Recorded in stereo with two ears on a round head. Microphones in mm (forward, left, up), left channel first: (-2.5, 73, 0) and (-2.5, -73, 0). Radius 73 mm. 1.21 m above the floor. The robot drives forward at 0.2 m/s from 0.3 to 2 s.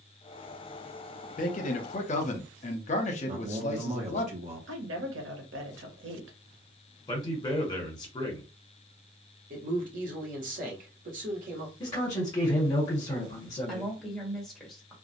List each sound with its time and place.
1.4 s a man speaking: 55° left (ahead or behind), 0.6 m; by 4.3 s 45° left (ahead or behind), 0.7 m
3.3 s a man speaking: 45° right (ahead or behind), 0.7 m
4.7 s a woman speaking: 85° right, 0.9 m
7.1 s a man speaking: 25° left (ahead or behind), 1.2 m
9.5 s a man speaking: 50° right (ahead or behind), 1.0 m
11.8 s a man speaking: 25° left (ahead or behind), 1.2 m
13.7 s a woman speaking: centre (ahead or behind), 1.2 m